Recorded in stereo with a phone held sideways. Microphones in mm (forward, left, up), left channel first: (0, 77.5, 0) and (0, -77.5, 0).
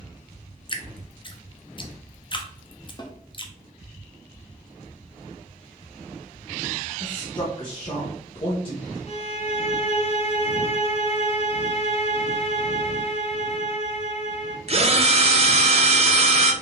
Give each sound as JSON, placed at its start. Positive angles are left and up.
{"t": 0.7, "sound": "dripping", "side_deg": 35, "distance_m": 0.6}
{"t": 3.0, "sound": "a snare drum", "side_deg": 30, "distance_m": 0.6}
{"t": 7.0, "sound": "a man speaking", "side_deg": 35, "distance_m": 0.7}
{"t": 9.1, "sound": "a violin", "side_deg": 45, "distance_m": 0.6}
{"t": 14.7, "sound": "a drill", "side_deg": -45, "distance_m": 0.6}